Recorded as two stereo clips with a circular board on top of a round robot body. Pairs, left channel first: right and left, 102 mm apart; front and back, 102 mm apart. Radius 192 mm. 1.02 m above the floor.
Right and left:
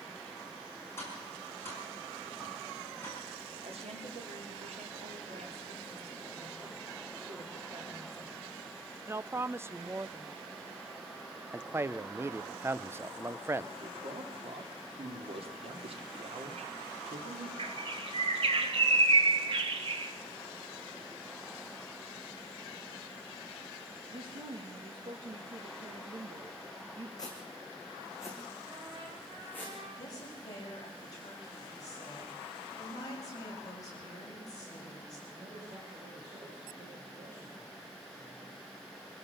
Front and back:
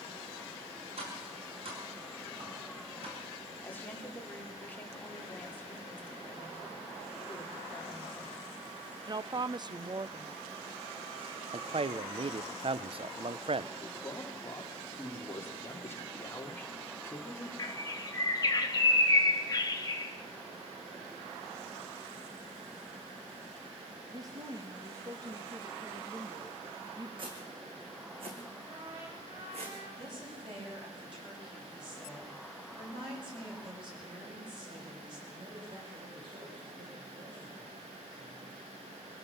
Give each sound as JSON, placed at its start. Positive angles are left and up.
{"t": 1.0, "sound": "tapping", "azimuth_deg": -155, "distance_m": 6.0}
{"t": 3.6, "sound": "a woman speaking", "azimuth_deg": 75, "distance_m": 3.0}
{"t": 9.1, "sound": "a woman speaking", "azimuth_deg": 150, "distance_m": 0.6}
{"t": 11.5, "sound": "a man speaking", "azimuth_deg": 155, "distance_m": 0.7}
{"t": 13.8, "sound": "a man speaking", "azimuth_deg": 65, "distance_m": 2.5}
{"t": 17.6, "sound": "a bird", "azimuth_deg": 55, "distance_m": 0.5}
{"t": 24.1, "sound": "a woman speaking", "azimuth_deg": 125, "distance_m": 2.5}
{"t": 27.2, "sound": "footsteps", "azimuth_deg": -140, "distance_m": 3.0}
{"t": 28.7, "sound": "a trumpet", "azimuth_deg": 135, "distance_m": 9.0}
{"t": 30.0, "sound": "a woman speaking", "azimuth_deg": -140, "distance_m": 8.0}
{"t": 35.3, "sound": "a man speaking", "azimuth_deg": 135, "distance_m": 6.5}